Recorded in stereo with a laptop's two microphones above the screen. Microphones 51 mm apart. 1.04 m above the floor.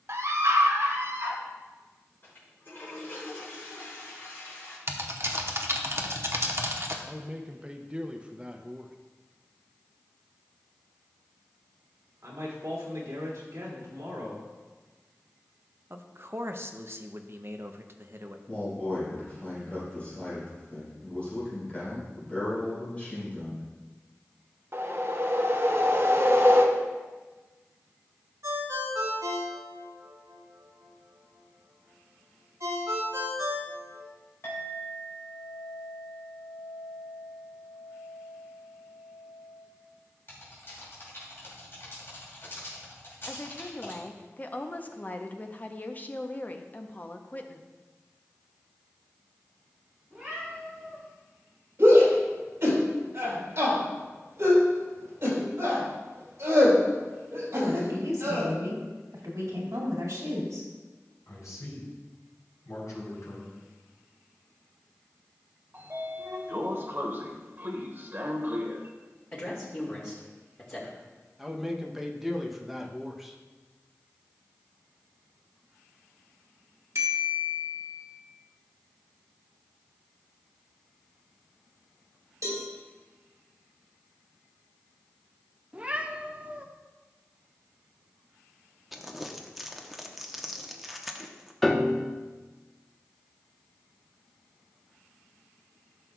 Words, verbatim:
I would make him pay dearly for that hoard. I might fall from the garret again tomorrow. Of course Lucy would be made over to the Hittaway. Small boy had flamed up the side of the thing and was looking down at the barrel of a machine gun. As they turned away, they almost collided with Hideyoshi O'Leary and Paula Quinton. What left you using, baby, after we came home with our shoes? I see, Marjorie returned. Doors closing. Please stand clear. Address humorist, et cetera. I would make him pay dearly for that horse.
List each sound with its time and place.
0.1 s a scream: 50° right (ahead or behind), 0.7 m; by 1.4 s 55° right (ahead or behind), 1.4 m
2.2 s a toilet flushing: 40° left (ahead or behind), 3.5 m
4.9 s typing on a keyboard: 55° right (ahead or behind), 0.8 m
7.0 s a man speaking: 20° right (ahead or behind), 0.6 m
12.2 s a man speaking: 70° right (ahead or behind), 2 m
15.9 s a man speaking: 50° right (ahead or behind), 0.5 m
18.5 s a man speaking: 25° left (ahead or behind), 3.5 m
24.7 s a whoosh: 50° right (ahead or behind), 0.6 m
28.4 s a ringtone: 80° right, 2 m
34.4 s a clink: 60° left (ahead or behind), 2.5 m
40.3 s typing on a keyboard: 50° left (ahead or behind), 2.5 m
43.3 s a woman speaking: 35° left (ahead or behind), 0.6 m
50.1 s a cat meowing: 15° right (ahead or behind), 3.5 m
51.8 s a shout: 50° right (ahead or behind), 3.5 m
57.5 s a woman speaking: 85° right, 2 m
61.3 s a man speaking: 80° left, 4 m
65.7 s a sliding door: 45° right (ahead or behind), 0.9 m
69.3 s a woman speaking: 40° left (ahead or behind), 1.8 m
71.4 s a man speaking: 5° right (ahead or behind), 0.6 m
77.0 s a bell: 70° right (ahead or behind), 1.5 m
82.4 s a cowbell: 80° right, 2.5 m
85.7 s a cat meowing: 25° right (ahead or behind), 0.6 m
88.9 s crumpling: centre (ahead or behind), 0.7 m
91.6 s a piano: 5° left (ahead or behind), 0.8 m